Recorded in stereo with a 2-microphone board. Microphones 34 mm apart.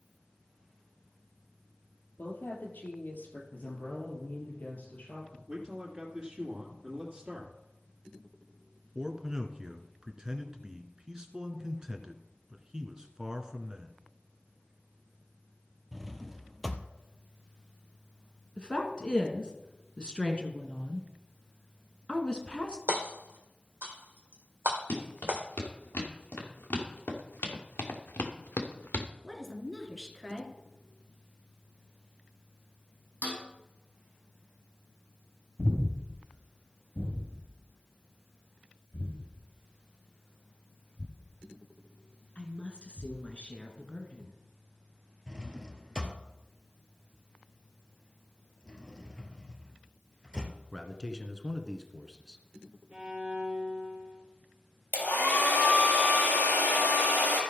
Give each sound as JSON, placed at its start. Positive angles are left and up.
{"t": 2.2, "sound": "a woman speaking", "side_deg": 60, "distance_m": 2.5}
{"t": 3.5, "sound": "a woman speaking", "side_deg": 50, "distance_m": 2.5}
{"t": 5.5, "sound": "a man speaking", "side_deg": -20, "distance_m": 2.0}
{"t": 8.9, "sound": "a man speaking", "side_deg": -20, "distance_m": 1.2}
{"t": 15.9, "sound": "a drawer", "side_deg": 0, "distance_m": 0.8}
{"t": 18.6, "sound": "a woman speaking", "side_deg": 25, "distance_m": 1.5}
{"t": 22.9, "sound": "hammering", "side_deg": -80, "distance_m": 1.8}
{"t": 24.9, "sound": "running footsteps", "side_deg": 65, "distance_m": 4.0}
{"t": 29.2, "sound": "a woman speaking", "side_deg": 0, "distance_m": 1.7}
{"t": 33.2, "sound": "a snare drum", "side_deg": 70, "distance_m": 4.5}
{"t": 35.6, "sound": "breathing", "side_deg": -60, "distance_m": 2.5}
{"t": 42.4, "sound": "a woman speaking", "side_deg": 35, "distance_m": 1.7}
{"t": 45.3, "sound": "a drawer", "side_deg": -20, "distance_m": 1.5}
{"t": 50.7, "sound": "a man speaking", "side_deg": -10, "distance_m": 1.1}
{"t": 52.9, "sound": "a violin", "side_deg": -40, "distance_m": 2.0}
{"t": 54.9, "sound": "a hair dryer", "side_deg": 65, "distance_m": 2.5}